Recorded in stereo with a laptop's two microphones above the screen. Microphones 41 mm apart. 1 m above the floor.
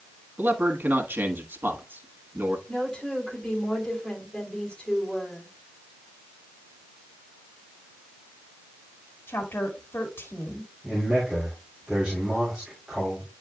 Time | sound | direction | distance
0.4 | a man speaking | 50° right (ahead or behind) | 1.6 m
2.7 | a woman speaking | 20° left (ahead or behind) | 3.5 m
9.3 | a woman speaking | 80° left | 2.5 m
10.8 | a man speaking | 15° right (ahead or behind) | 3 m